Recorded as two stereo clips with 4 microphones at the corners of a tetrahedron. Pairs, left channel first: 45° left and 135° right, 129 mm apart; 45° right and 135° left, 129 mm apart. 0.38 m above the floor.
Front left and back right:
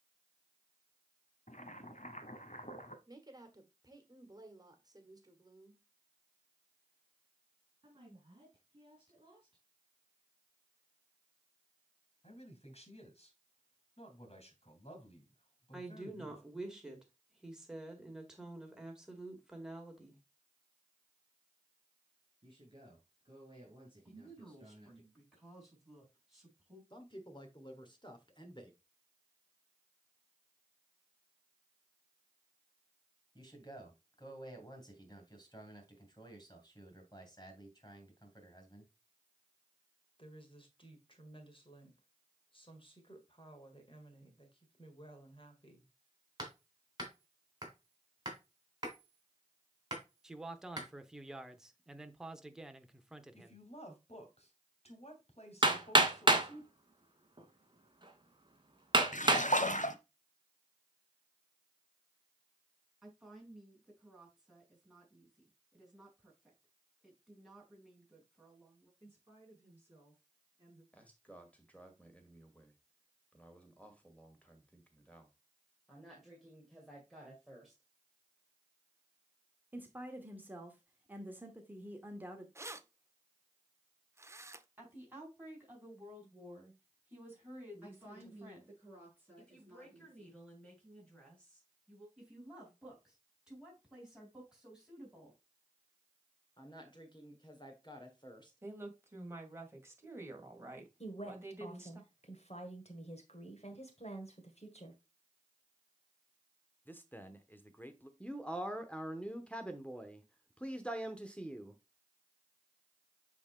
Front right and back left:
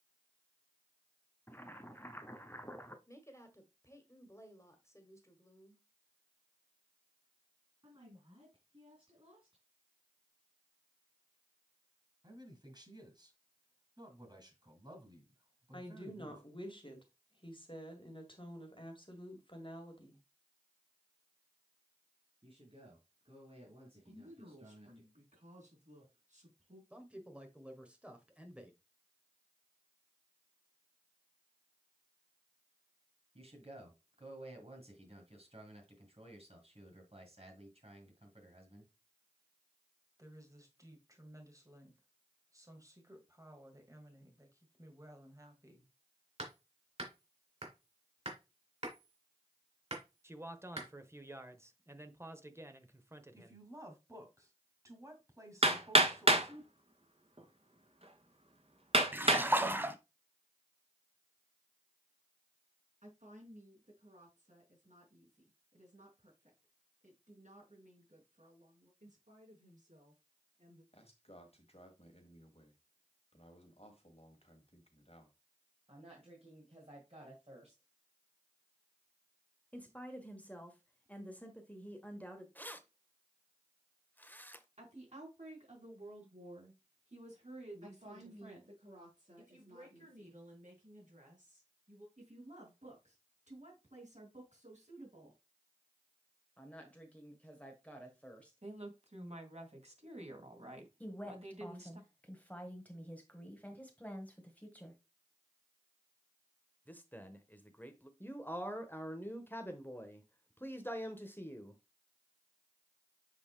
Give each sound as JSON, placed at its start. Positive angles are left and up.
{"t": 1.5, "sound": "boiling", "azimuth_deg": 30, "distance_m": 0.8}
{"t": 3.1, "sound": "a woman speaking", "azimuth_deg": -95, "distance_m": 1.5}
{"t": 7.8, "sound": "a woman speaking", "azimuth_deg": 180, "distance_m": 3.0}
{"t": 12.2, "sound": "a man speaking", "azimuth_deg": 80, "distance_m": 2.5}
{"t": 15.7, "sound": "a woman speaking", "azimuth_deg": -50, "distance_m": 1.8}
{"t": 22.4, "sound": "a man speaking", "azimuth_deg": 175, "distance_m": 3.5}
{"t": 24.1, "sound": "a man speaking", "azimuth_deg": 135, "distance_m": 4.0}
{"t": 26.9, "sound": "a man speaking", "azimuth_deg": 60, "distance_m": 1.4}
{"t": 33.4, "sound": "a man speaking", "azimuth_deg": 105, "distance_m": 2.5}
{"t": 40.2, "sound": "a woman speaking", "azimuth_deg": 80, "distance_m": 1.8}
{"t": 46.4, "sound": "hammering", "azimuth_deg": 165, "distance_m": 2.5}
{"t": 50.2, "sound": "a man speaking", "azimuth_deg": 145, "distance_m": 0.8}
{"t": 53.3, "sound": "a woman speaking", "azimuth_deg": 70, "distance_m": 2.5}
{"t": 55.6, "sound": "hammering", "azimuth_deg": 175, "distance_m": 1.0}
{"t": 59.1, "sound": "a splash", "azimuth_deg": 60, "distance_m": 0.8}
{"t": 63.0, "sound": "a woman speaking", "azimuth_deg": 140, "distance_m": 3.5}
{"t": 69.0, "sound": "a woman speaking", "azimuth_deg": 150, "distance_m": 4.5}
{"t": 70.9, "sound": "a man speaking", "azimuth_deg": -35, "distance_m": 1.7}
{"t": 75.9, "sound": "a woman speaking", "azimuth_deg": 135, "distance_m": 2.0}
{"t": 79.7, "sound": "a woman speaking", "azimuth_deg": -95, "distance_m": 1.4}
{"t": 82.5, "sound": "keys jangling", "azimuth_deg": -95, "distance_m": 0.6}
{"t": 84.8, "sound": "a woman speaking", "azimuth_deg": 150, "distance_m": 4.0}
{"t": 87.8, "sound": "a woman speaking", "azimuth_deg": 150, "distance_m": 4.5}
{"t": 89.4, "sound": "a woman speaking", "azimuth_deg": 125, "distance_m": 4.0}
{"t": 92.2, "sound": "a woman speaking", "azimuth_deg": 140, "distance_m": 3.5}
{"t": 96.6, "sound": "a woman speaking", "azimuth_deg": 25, "distance_m": 1.7}
{"t": 98.6, "sound": "a woman speaking", "azimuth_deg": 155, "distance_m": 1.8}
{"t": 101.0, "sound": "a woman speaking", "azimuth_deg": 30, "distance_m": 1.6}
{"t": 106.8, "sound": "a man speaking", "azimuth_deg": 0, "distance_m": 0.9}
{"t": 108.2, "sound": "a man speaking", "azimuth_deg": -20, "distance_m": 0.8}